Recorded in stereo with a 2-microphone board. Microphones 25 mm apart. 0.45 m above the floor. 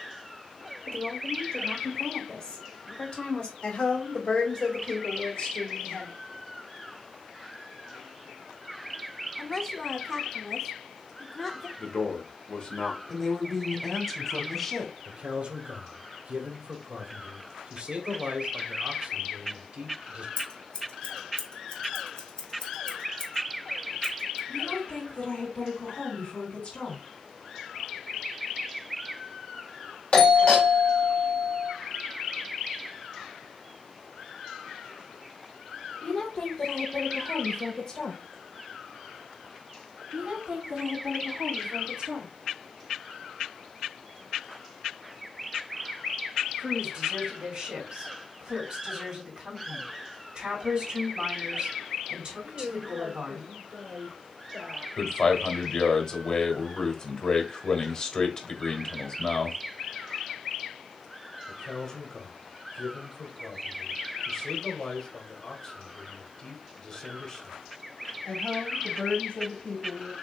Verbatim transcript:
But the old woman did not complain of this. Her time was at home. The burdens of the people were extremely heavy. Unless you are a capitalist, you cannot think. The door was not. And they were being answered from the ship. The cows were gone, given for provender, to save the life of the oxen during the deep winter. You might think that I had better go home before it gets dark. You might think that I had better go home before it gets dark. You might think that I had better go home before it gets dark. Crews deserted their ships. Clerks deserted the company. Trappers turned miners and took to the boulevard. But five hundred yards away were Ruth and Drake running straight to the green tunnel's mouth. The cows were gone, given for provender, to save the life of the oxen during the deep December snow. At home, the burdens of the people were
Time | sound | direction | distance
0.9 | a woman speaking | 50° left (ahead or behind) | 2.5 m
3.6 | a woman speaking | 60° left (ahead or behind) | 2.5 m
9.4 | a woman speaking | 20° left (ahead or behind) | 0.9 m
11.8 | a man speaking | 50° left (ahead or behind) | 1.4 m
13.1 | a woman speaking | 10° left (ahead or behind) | 1.0 m
15.1 | a man speaking | 50° right (ahead or behind) | 1.6 m
20.4 | scissors | 55° left (ahead or behind) | 1.4 m
24.5 | a woman speaking | 75° left (ahead or behind) | 3.5 m
30.1 | a doorbell | 45° left (ahead or behind) | 1.7 m
36.0 | a woman speaking | 45° left (ahead or behind) | 1.3 m
40.1 | a woman speaking | 40° right (ahead or behind) | 3 m
46.6 | a woman speaking | 45° right (ahead or behind) | 2.5 m
52.4 | a woman speaking | 55° right (ahead or behind) | 1.6 m
55.0 | a man speaking | 35° left (ahead or behind) | 1.2 m
61.5 | a man speaking | 35° left (ahead or behind) | 1.7 m
68.3 | a woman speaking | 50° left (ahead or behind) | 3.5 m